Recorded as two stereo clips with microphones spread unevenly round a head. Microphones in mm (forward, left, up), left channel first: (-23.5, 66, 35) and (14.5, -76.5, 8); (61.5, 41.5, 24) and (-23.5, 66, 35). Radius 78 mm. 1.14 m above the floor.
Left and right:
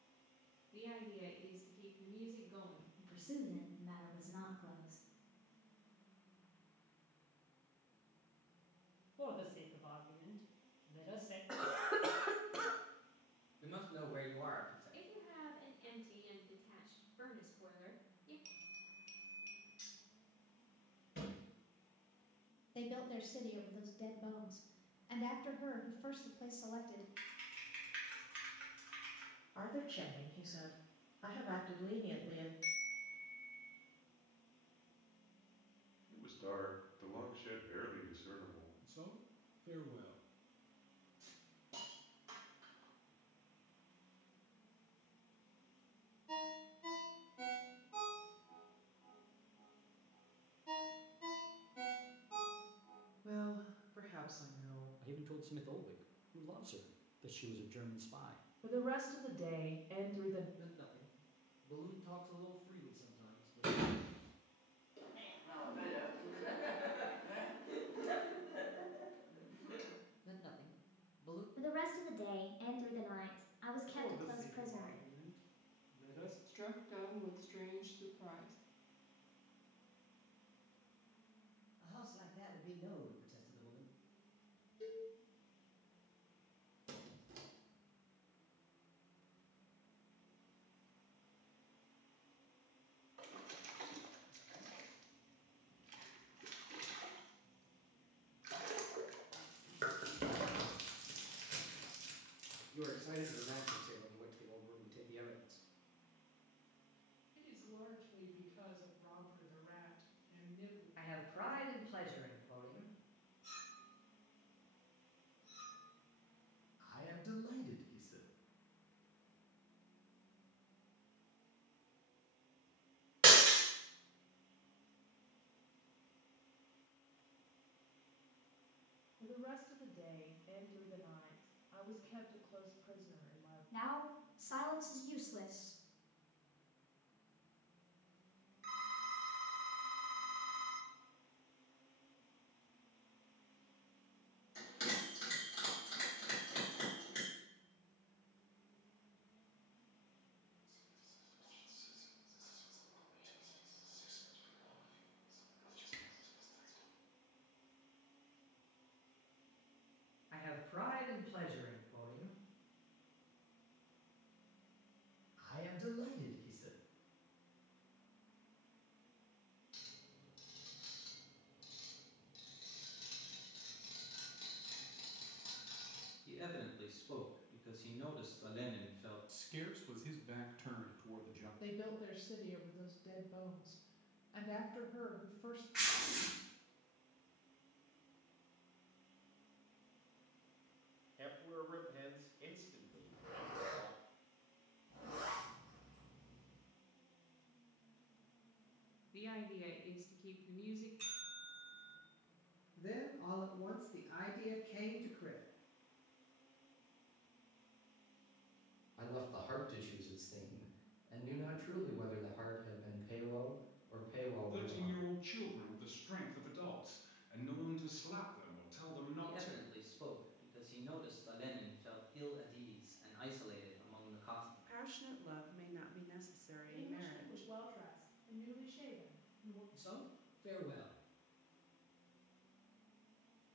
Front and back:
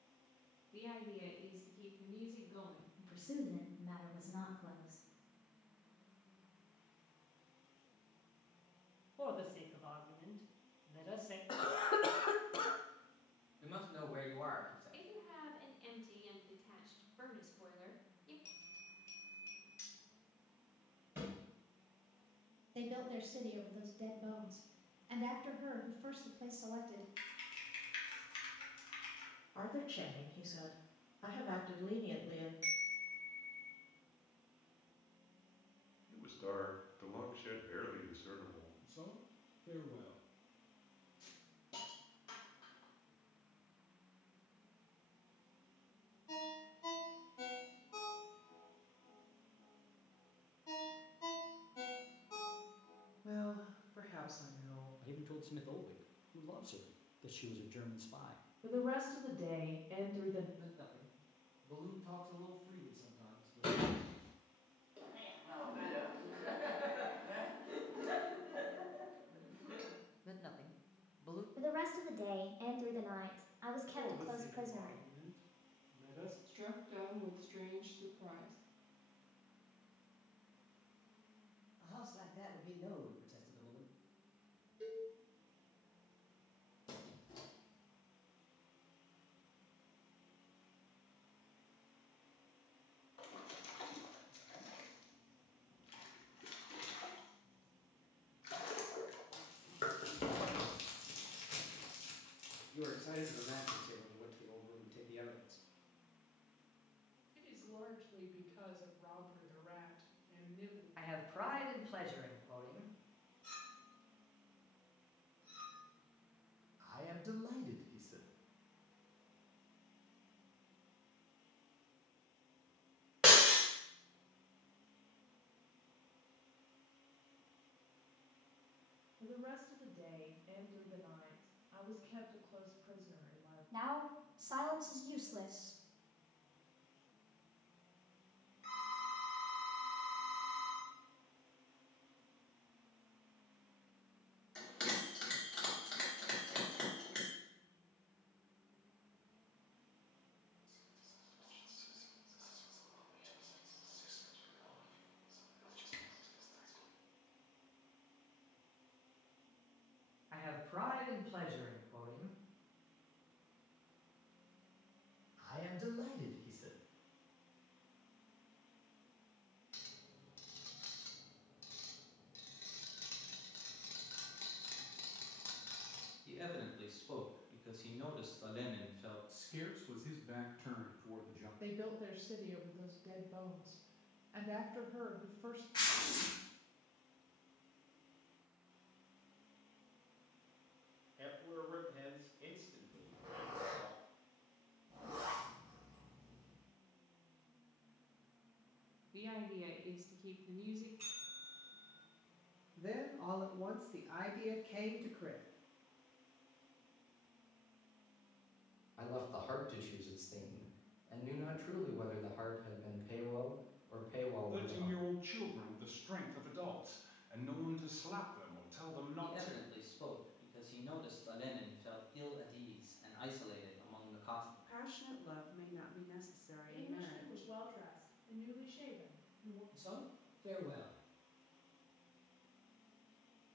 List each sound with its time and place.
0.7 s a woman speaking: 45° left, 1.0 m; by 2.9 s 5° right, 1.6 m
3.0 s a woman speaking: 20° left, 1.1 m
9.2 s a woman speaking: 55° left, 1.2 m
11.5 s a cough: 10° left, 0.6 m
13.6 s a man speaking: 60° left, 1.9 m
14.9 s a woman speaking: 70° left, 1.6 m
18.4 s a bell: 65° right, 0.7 m
19.8 s keys jangling: 45° left, 1.2 m
21.1 s a thud: 105° left, 2 m
22.8 s a woman speaking: 165° left, 0.7 m
27.2 s typing on a keyboard: 10° left, 1.2 m
29.6 s a woman speaking: 30° left, 1.6 m
32.6 s a chime: 145° left, 0.9 m
36.1 s a man speaking: 40° left, 1.1 m
38.8 s a man speaking: 75° right, 0.6 m
41.2 s a hiss: 5° right, 0.7 m
46.3 s a ringtone: 30° left, 0.7 m
53.2 s a woman speaking: 15° right, 0.7 m
55.0 s a man speaking: 30° right, 0.5 m
58.6 s a woman speaking: 145° right, 0.8 m
60.6 s a man speaking: 110° left, 1.2 m
63.6 s a thud: 35° right, 1.1 m
65.0 s laughter: 90° left, 1.5 m
70.2 s a man speaking: 50° left, 0.6 m
71.6 s a woman speaking: 105° left, 0.9 m
74.0 s a woman speaking: 100° left, 1.2 m
76.5 s a woman speaking: straight behind, 0.9 m
81.8 s a man speaking: 40° left, 2 m
84.8 s a cowbell: 105° left, 0.8 m
86.9 s a squeak: 60° right, 0.6 m
93.2 s a splash: 35° right, 0.5 m
99.3 s chewing: 30° right, 0.8 m
102.7 s a man speaking: 10° right, 0.7 m
107.3 s a woman speaking: 70° left, 2.0 m
111.0 s a man speaking: 75° left, 1.2 m
113.4 s a clink: 60° left, 2.0 m
116.8 s a man speaking: 105° left, 0.7 m
123.2 s breaking glass: 125° right, 0.9 m
129.2 s a woman speaking: 170° left, 0.7 m
133.7 s a woman speaking: 120° left, 0.7 m
138.6 s a phone ringing: 45° right, 0.9 m
144.6 s a bell: 65° left, 1.9 m
150.7 s whispering: 55° left, 1.5 m
155.9 s a camera shutter: 25° right, 0.6 m
160.3 s a man speaking: 100° left, 1.1 m
165.4 s a man speaking: 120° left, 2.0 m
169.7 s a clink: 50° left, 0.6 m
176.2 s a man speaking: 80° left, 1.4 m
179.3 s a man speaking: 125° right, 0.8 m
181.6 s a woman speaking: 130° left, 0.6 m
185.7 s tearing paper: 10° left, 1.0 m
191.2 s a man speaking: 130° right, 0.9 m
192.9 s a zipper: 135° left, 1.6 m
199.1 s a woman speaking: 120° left, 0.8 m
201.0 s a bell: 145° right, 1.4 m
202.8 s a woman speaking: 80° left, 0.7 m
209.0 s a man speaking: 40° left, 1.7 m
214.5 s a man speaking: 100° left, 1.1 m
219.2 s a man speaking: 10° left, 0.9 m
224.6 s a woman speaking: 50° right, 0.6 m
226.7 s a woman speaking: 10° right, 2 m
229.7 s a man speaking: 120° left, 1.1 m